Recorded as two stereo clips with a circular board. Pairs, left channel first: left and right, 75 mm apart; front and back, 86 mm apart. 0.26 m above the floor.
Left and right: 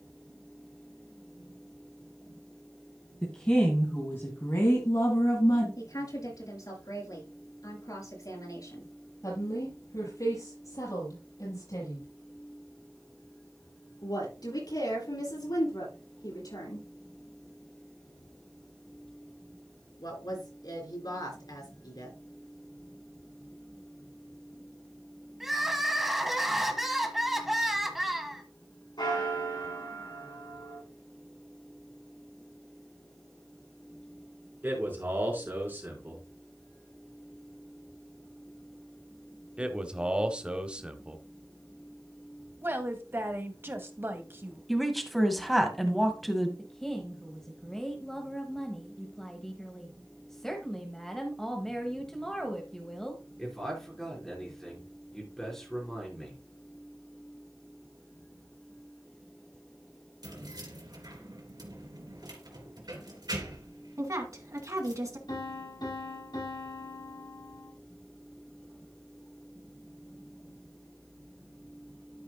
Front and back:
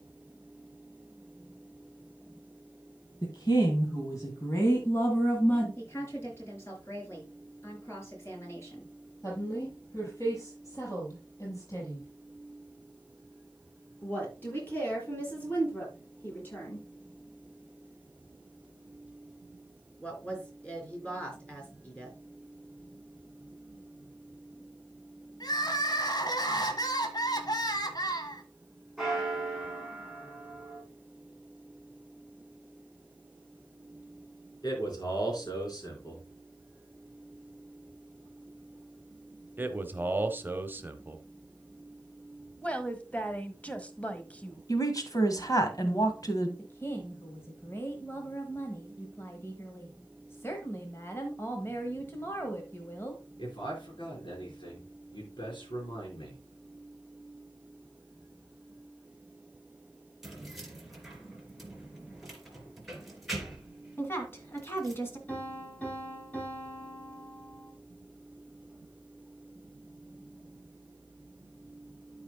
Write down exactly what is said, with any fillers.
The king, who was a great lover of mud, he contradicted himself gravely on cross-examination. Suddenly, her face settled and steadied. What do we care for Missus Winthrop? He returned. What was it he lost? Asked Edith. It was all so simple. It was all so simple. Well, if that ain't just like you. He reached for his hat and walked to the... The king, who was a great lover of money, replied eagerly. Certainly, madam. I'll marry you tomorrow, if you will. If I've forgotten anything, you'd best remind me. In fact, a cabbie just...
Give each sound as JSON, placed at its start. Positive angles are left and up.
{"t": 3.2, "sound": "a woman speaking", "azimuth_deg": 15, "distance_m": 1.9}
{"t": 5.8, "sound": "a woman speaking", "azimuth_deg": 55, "distance_m": 5.5}
{"t": 9.2, "sound": "a woman speaking", "azimuth_deg": 55, "distance_m": 6.0}
{"t": 14.0, "sound": "a woman speaking", "azimuth_deg": 65, "distance_m": 6.0}
{"t": 20.0, "sound": "a woman speaking", "azimuth_deg": 75, "distance_m": 3.5}
{"t": 25.4, "sound": "crying", "azimuth_deg": -5, "distance_m": 1.5}
{"t": 29.0, "sound": "a bell", "azimuth_deg": 90, "distance_m": 5.5}
{"t": 34.6, "sound": "a man speaking", "azimuth_deg": -30, "distance_m": 4.0}
{"t": 39.6, "sound": "a man speaking", "azimuth_deg": -150, "distance_m": 1.0}
{"t": 42.6, "sound": "a woman speaking", "azimuth_deg": -60, "distance_m": 1.4}
{"t": 44.7, "sound": "a woman speaking", "azimuth_deg": 0, "distance_m": 1.5}
{"t": 46.6, "sound": "a woman speaking", "azimuth_deg": 10, "distance_m": 1.4}
{"t": 53.4, "sound": "a man speaking", "azimuth_deg": 5, "distance_m": 3.5}
{"t": 60.2, "sound": "keys jangling", "azimuth_deg": -90, "distance_m": 3.0}
{"t": 64.0, "sound": "a woman speaking", "azimuth_deg": -60, "distance_m": 2.5}
{"t": 65.3, "sound": "a piano", "azimuth_deg": 70, "distance_m": 5.0}